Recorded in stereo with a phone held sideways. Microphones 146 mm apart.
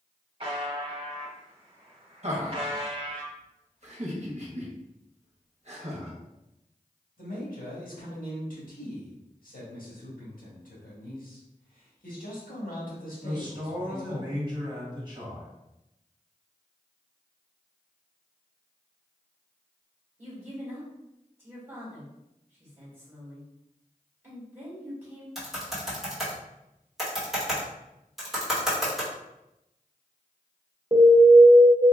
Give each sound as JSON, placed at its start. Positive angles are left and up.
{"t": 0.4, "sound": "a buzzer", "side_deg": -40, "distance_m": 0.7}
{"t": 2.2, "sound": "laughter", "side_deg": -50, "distance_m": 1.0}
{"t": 7.2, "sound": "a man speaking", "side_deg": 75, "distance_m": 1.6}
{"t": 13.2, "sound": "a man speaking", "side_deg": -30, "distance_m": 1.6}
{"t": 20.2, "sound": "a woman speaking", "side_deg": -15, "distance_m": 1.8}
{"t": 25.4, "sound": "typing on a keyboard", "side_deg": 0, "distance_m": 1.6}
{"t": 30.9, "sound": "an alarm", "side_deg": -30, "distance_m": 1.1}